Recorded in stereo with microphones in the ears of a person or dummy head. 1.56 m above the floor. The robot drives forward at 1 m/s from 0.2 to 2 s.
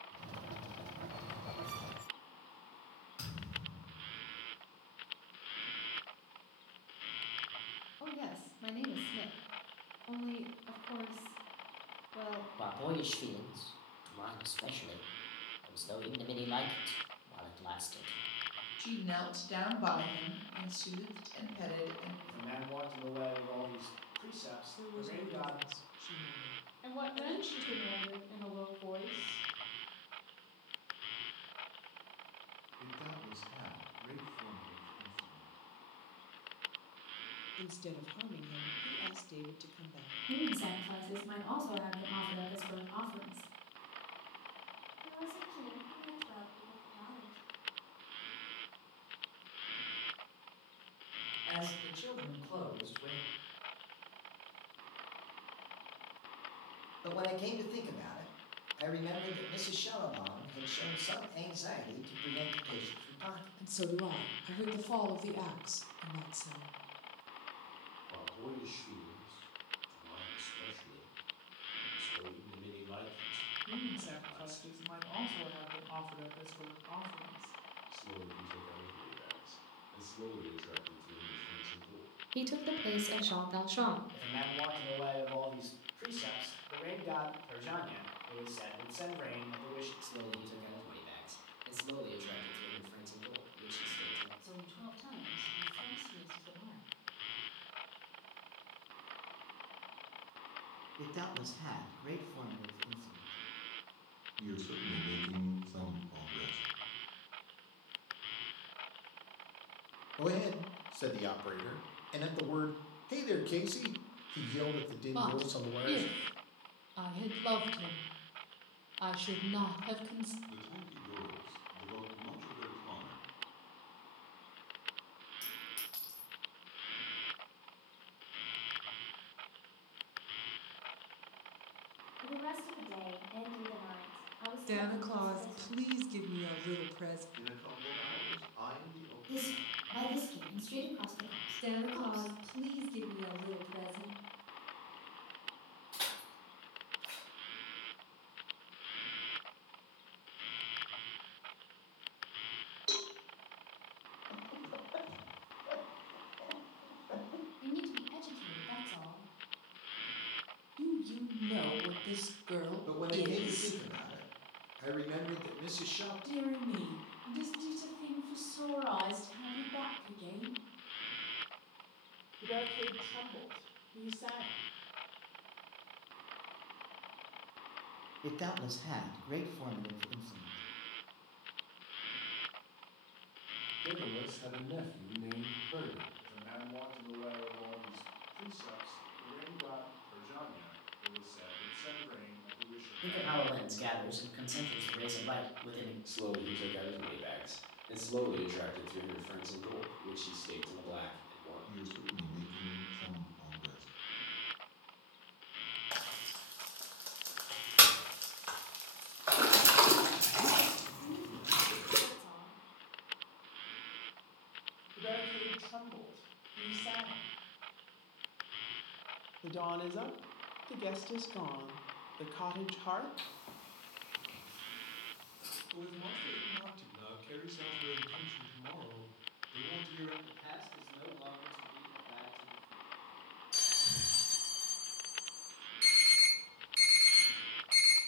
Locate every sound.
3.2 s a thud: 10° left (ahead or behind), 2.5 m
8.0 s a woman speaking: 30° left (ahead or behind), 0.7 m
12.6 s a man speaking: 25° left (ahead or behind), 0.9 m
18.8 s a woman speaking: 45° left (ahead or behind), 1.1 m
22.2 s a man speaking: 20° right (ahead or behind), 2 m
24.8 s a woman speaking: 80° left, 0.7 m
26.8 s a woman speaking: 15° left (ahead or behind), 1.0 m
32.8 s a man speaking: 50° right (ahead or behind), 0.8 m
37.6 s a woman speaking: 40° left (ahead or behind), 0.7 m
40.3 s a woman speaking: 90° right, 1.7 m
45.0 s a woman speaking: 10° left (ahead or behind), 1.7 m
51.5 s a man speaking: 70° left (ahead or behind), 1.6 m
57.0 s a man speaking: 60° left (ahead or behind), 1.2 m
63.6 s a woman speaking: 70° left (ahead or behind), 0.7 m
68.1 s a man speaking: 15° right (ahead or behind), 2 m
73.7 s a woman speaking: centre (ahead or behind), 1.3 m
77.9 s a man speaking: 25° right (ahead or behind), 2.5 m
82.3 s a woman speaking: 45° right (ahead or behind), 0.5 m
84.1 s a man speaking: centre (ahead or behind), 2.5 m
90.0 s a man speaking: 80° right, 1.1 m
94.4 s a woman speaking: 20° right (ahead or behind), 1.8 m
101.0 s a man speaking: 70° right (ahead or behind), 0.7 m
104.4 s a man speaking: 50° right (ahead or behind), 0.7 m
110.2 s a man speaking: 50° left (ahead or behind), 0.6 m
115.1 s a woman speaking: 30° right (ahead or behind), 0.6 m
120.5 s a man speaking: 30° right (ahead or behind), 1.9 m
125.4 s a clink: 40° left (ahead or behind), 0.9 m
132.2 s a woman speaking: 10° left (ahead or behind), 1.7 m
134.7 s a woman speaking: 65° right (ahead or behind), 0.5 m
137.4 s a man speaking: 55° right (ahead or behind), 1.1 m
139.3 s a woman speaking: 65° right (ahead or behind), 1.8 m
141.6 s a woman speaking: 50° right (ahead or behind), 0.9 m
145.9 s crushing: 25° right (ahead or behind), 1.6 m
152.9 s a cowbell: 15° right (ahead or behind), 0.6 m
154.3 s laughter: 75° left (ahead or behind), 0.7 m
157.6 s a woman speaking: 60° left (ahead or behind), 1.2 m
160.8 s a woman speaking: 55° right (ahead or behind), 0.6 m
162.9 s a man speaking: 50° right (ahead or behind), 0.9 m
166.2 s a woman speaking: 60° right (ahead or behind), 1.8 m
172.4 s a woman speaking: 40° right (ahead or behind), 1.1 m
178.2 s a man speaking: 20° right (ahead or behind), 0.7 m
183.8 s a man speaking: 25° right (ahead or behind), 2 m
186.2 s a man speaking: 20° right (ahead or behind), 1.4 m
193.0 s a man speaking: 60° right (ahead or behind), 1.5 m
196.1 s a man speaking: 45° right (ahead or behind), 2 m
201.7 s a man speaking: 55° left (ahead or behind), 1.5 m
205.9 s frying: 10° right (ahead or behind), 0.8 m
209.3 s a splash: 10° right (ahead or behind), 0.5 m
211.0 s a woman speaking: 75° left (ahead or behind), 0.9 m
215.0 s a woman speaking: 15° left (ahead or behind), 1.2 m
219.4 s a woman speaking: 30° left (ahead or behind), 0.6 m
223.2 s writing: 45° left (ahead or behind), 0.7 m
225.7 s a man speaking: 50° right (ahead or behind), 1.0 m
230.2 s a man speaking: 65° right (ahead or behind), 1.0 m
233.5 s a bell: 45° left (ahead or behind), 0.6 m
235.8 s an alarm: 60° right (ahead or behind), 2.5 m